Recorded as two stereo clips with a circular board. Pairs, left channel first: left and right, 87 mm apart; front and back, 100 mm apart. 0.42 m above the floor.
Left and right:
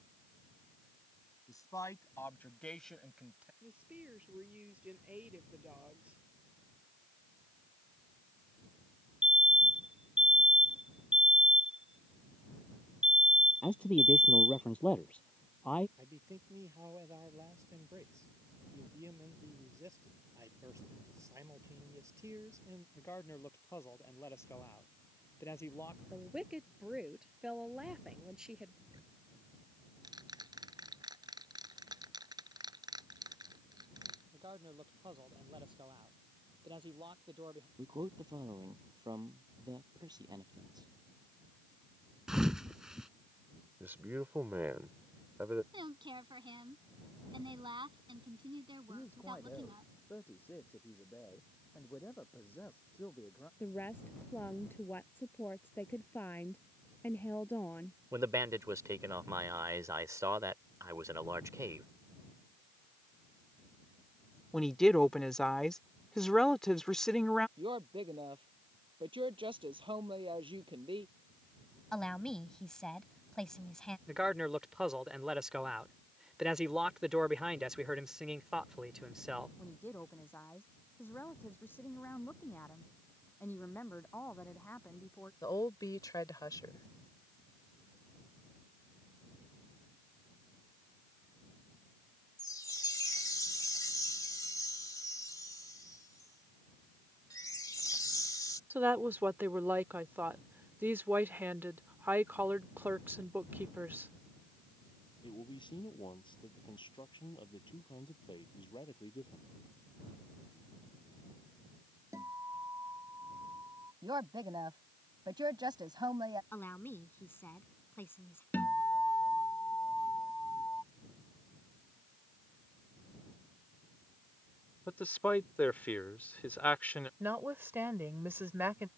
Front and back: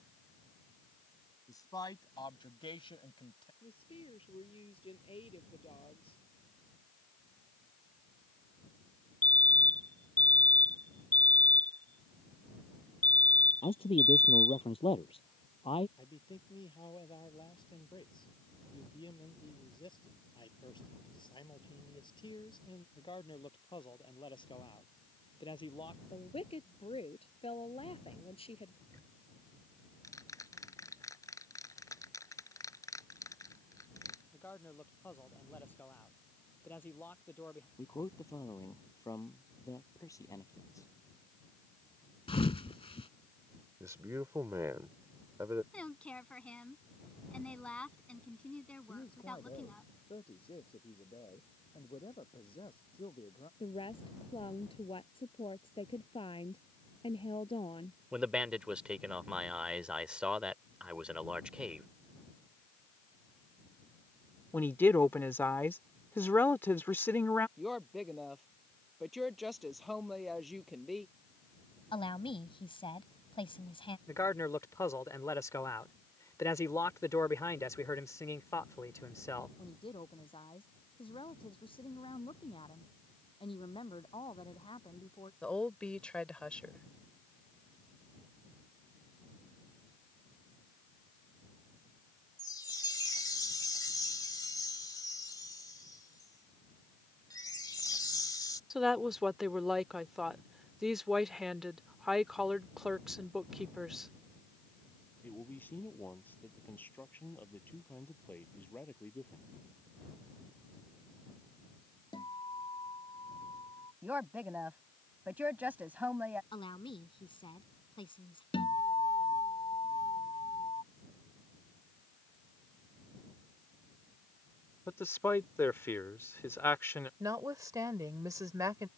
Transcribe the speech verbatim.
Despite objurgation and contempt, the spears were used in aid of the dogs. As to the additional reference letters, I... I bethink me how at our last embrace you vehemently resisted. I burst into simultaneous tears, and the gardener looked puzzled and let us go out. But as he locked... The wicked brute fell a-laughing when she had... The gardener looked puzzled and let us go out. But as he locked the door behind... We quote the following from the Percy Anecdotes. This beautiful man, evidently... I don't care for him. And they laughed and continued their work without looking up. thirty-six if he's a day, and whatever possessed Sylvia Grant... The rest clung to what supports they could find and held on. When the bandage was taken off my eyes, I saw that I was in a large cave. When he did open his eyes, his relatives were sitting around... You're big enough, but you're just as homely as you can be. Allow me, he said, placing his hand... The gardener looked puzzled and let us go out. But as he locked the door behind us, we heard him singing thoughtfully to himself. When he did open his eyes, his relatives were sitting around looking at him, and he remembered all that had happened before... The old bee tried to hush her. So that was what they were like, I thought, these white-handed, high-collared clerks and bookkeepers. It will be seen at once that the construction of the two kinds of plate is radically different. You're big enough, but you're just as homely as... Allow me, he said, placing his... But despite their fears, his action... Notwithstanding Missus Mackin...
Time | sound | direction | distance
1.5 | a man speaking | 50° left | ?
3.6 | a woman speaking | 15° right | ?
9.2 | a fire alarm | 75° left | ?
13.6 | a man speaking | 15° left | ?
16.0 | a man speaking | 35° right | ?
22.9 | a man speaking | 35° left | ?
26.1 | a woman speaking | 5° right | ?
28.9 | ticking | 55° right | ?
34.3 | a man speaking | 70° right | ?
37.8 | a man speaking | 55° right | ?
42.3 | a thud | 5° right | ?
43.8 | a man speaking | 140° right | ?
45.7 | a woman speaking | 75° right | ?
48.9 | a man speaking | 25° left | ?
53.6 | a woman speaking | 25° left | ?
58.1 | a man speaking | 105° right | ?
64.5 | a woman speaking | 15° left | ?
67.6 | a woman speaking | 90° right | ?
71.9 | a woman speaking | 10° left | ?
74.1 | a man speaking | 10° right | ?
79.6 | a woman speaking | 25° left | ?
85.4 | a woman speaking | 75° left | ?
92.4 | a chime | 45° left | ?
98.7 | a woman speaking | 100° right | ?
105.2 | a man speaking | 70° left | ?
112.1 | a guitar | 35° right | ?
114.0 | a woman speaking | 110° right | ?
116.5 | a woman speaking | 25° left | ?
118.5 | a guitar | 20° left | ?
124.9 | a man speaking | 40° left | ?
127.2 | a woman speaking | 140° right | ?